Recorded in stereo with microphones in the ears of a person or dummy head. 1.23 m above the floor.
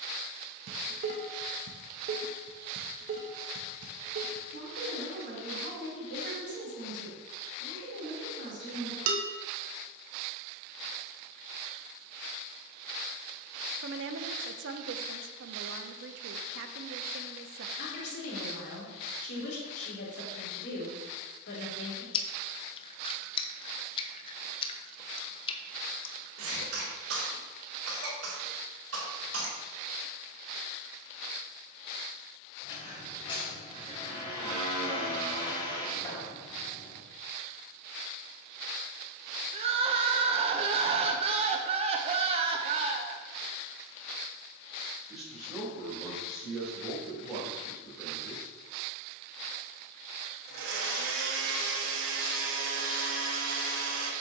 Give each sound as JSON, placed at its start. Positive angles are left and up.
{"t": 0.7, "sound": "dishes clattering", "side_deg": -45, "distance_m": 0.8}
{"t": 4.5, "sound": "a woman speaking", "side_deg": -65, "distance_m": 3.5}
{"t": 9.1, "sound": "dishes clattering", "side_deg": -50, "distance_m": 1.0}
{"t": 13.8, "sound": "a woman speaking", "side_deg": -70, "distance_m": 0.7}
{"t": 17.8, "sound": "a woman speaking", "side_deg": 65, "distance_m": 3.5}
{"t": 22.1, "sound": "chewing", "side_deg": 35, "distance_m": 0.9}
{"t": 26.4, "sound": "a cough", "side_deg": -85, "distance_m": 3.0}
{"t": 32.6, "sound": "a squeak", "side_deg": 25, "distance_m": 2.0}
{"t": 39.5, "sound": "crying", "side_deg": -30, "distance_m": 0.5}
{"t": 45.1, "sound": "a man speaking", "side_deg": 0, "distance_m": 3.5}
{"t": 50.5, "sound": "a blender", "side_deg": -80, "distance_m": 1.3}